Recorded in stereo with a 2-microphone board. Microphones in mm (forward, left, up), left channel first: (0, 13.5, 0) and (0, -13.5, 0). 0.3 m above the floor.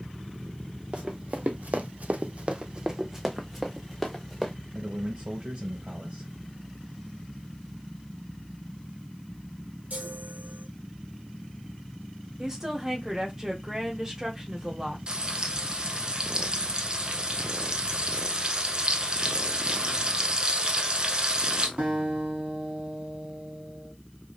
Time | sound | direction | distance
0.9 | running footsteps | 50° right (ahead or behind) | 1.1 m
4.7 | a man speaking | 50° right (ahead or behind) | 1.3 m
9.9 | a chime | 85° right | 2.5 m
12.4 | a woman speaking | 20° right (ahead or behind) | 1.4 m
15.1 | frying | 30° right (ahead or behind) | 0.8 m
21.8 | a guitar | 65° right (ahead or behind) | 3 m